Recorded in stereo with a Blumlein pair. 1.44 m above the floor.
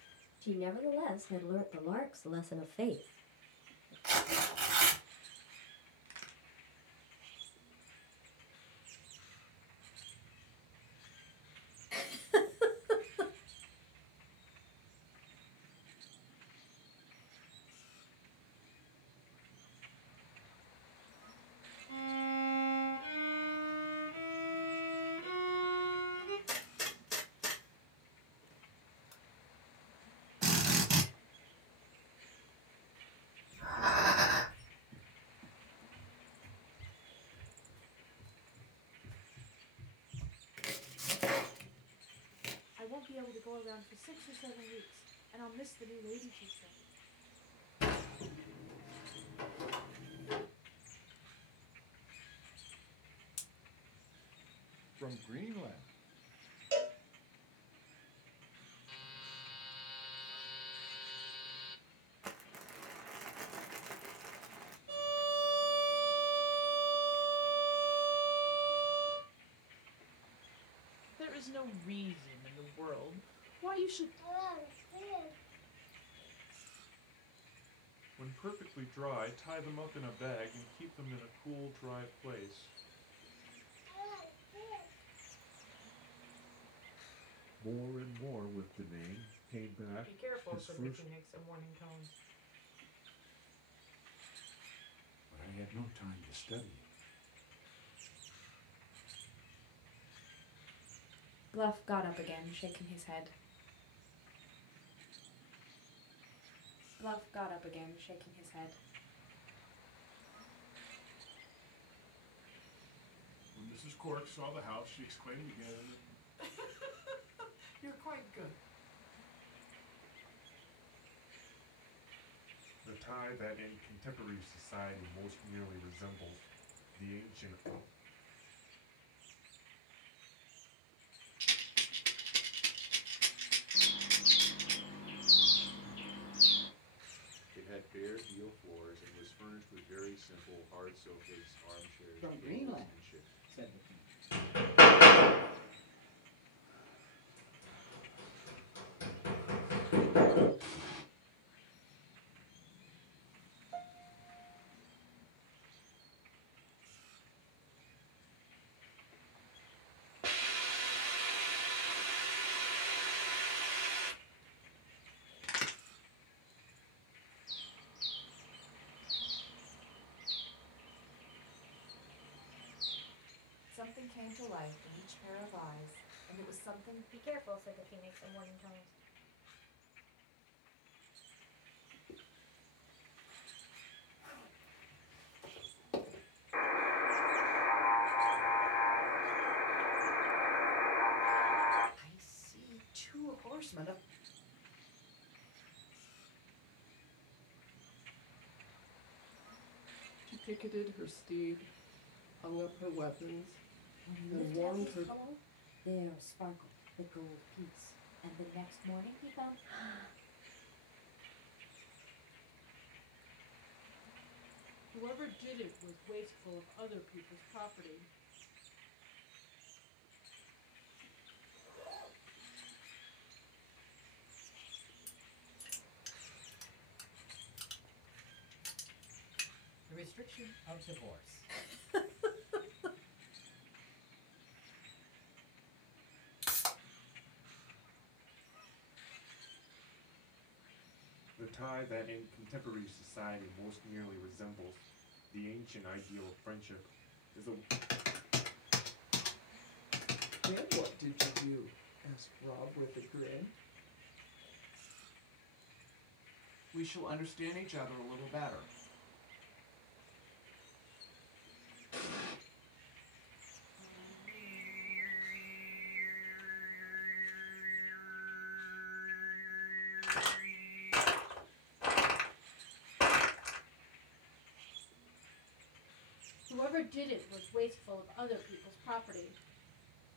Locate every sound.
0.4 s a woman speaking: 65° left, 1.3 m; by 3.9 s 50° right, 0.9 m
4.0 s tearing paper: 35° right, 1.2 m
6.0 s a crack: 60° right, 0.5 m
11.9 s a giggle: 10° left, 0.8 m
21.9 s a violin: 65° right, 1.0 m
26.5 s a gunshot: 10° left, 1.4 m
30.4 s a drill: 25° right, 1.2 m
33.5 s breathing: 25° right, 0.9 m
34.9 s a cupboard door: 20° right, 0.8 m
40.6 s chopping: straight ahead, 0.5 m
42.8 s a woman speaking: 20° left, 0.9 m
47.8 s a sliding door: 40° left, 1.0 m
53.4 s a pop: 35° left, 1.5 m
55.0 s a man speaking: 5° right, 0.7 m
56.7 s a cowbell: 55° right, 1.3 m
58.9 s a buzzer: 10° left, 0.6 m
62.2 s crumpling: 15° right, 0.6 m
64.9 s a violin: 65° right, 0.8 m
71.2 s a woman speaking: 25° left, 0.6 m
74.2 s a child speaking: 30° left, 1.5 m
78.2 s a man speaking: 10° left, 0.9 m
83.8 s a child speaking: 10° left, 1.3 m
87.6 s a man speaking: 10° right, 0.7 m
90.1 s a woman speaking: 20° left, 1.5 m
95.3 s a man speaking: 30° left, 1.0 m
101.5 s a woman speaking: 40° left, 0.8 m
107.0 s a woman speaking: 10° left, 1.5 m
113.5 s a man speaking: 20° left, 1.8 m
116.1 s a giggle: 25° left, 1.6 m
122.8 s a man speaking: 15° left, 1.6 m
127.7 s knocking: 60° left, 0.6 m
131.4 s a rattle: 55° right, 0.6 m
133.7 s a bird: 60° left, 1.3 m
137.6 s a man speaking: straight ahead, 1.0 m
142.2 s a man speaking: 65° left, 1.4 m
144.3 s hammering: 65° left, 1.1 m
150.6 s an explosion: 25° left, 1.6 m
153.7 s a piano: 25° right, 0.7 m
160.2 s a hiss: 45° right, 0.9 m
165.4 s a crack: 30° left, 1.1 m
167.5 s a bird: 10° left, 1.4 m
173.7 s a woman speaking: 40° left, 1.3 m
177.1 s a woman speaking: 10° left, 1.4 m
182.1 s a zipper: 35° left, 1.3 m
186.5 s a buzzer: 30° left, 1.5 m
192.0 s a man speaking: 25° left, 1.5 m
200.3 s a woman speaking: 30° left, 1.0 m
204.1 s a woman speaking: 65° left, 0.7 m
209.7 s breathing: 40° right, 0.5 m
214.9 s a woman speaking: 50° left, 0.6 m
221.5 s a zipper: 15° left, 1.6 m
225.1 s crushing: 10° left, 1.3 m
229.9 s a man speaking: 20° left, 1.7 m
231.5 s a giggle: 20° left, 0.6 m
236.4 s a pop: 10° left, 1.5 m
241.4 s a man speaking: 25° left, 1.2 m
247.7 s typing on a keyboard: 50° left, 0.7 m
250.4 s a woman speaking: 60° left, 0.9 m
256.7 s a woman speaking: 10° left, 1.5 m
261.9 s an explosion: 60° left, 1.4 m
263.8 s singing: 35° right, 1.2 m
270.0 s a crack: 30° left, 1.5 m
276.5 s a woman speaking: 45° left, 1.1 m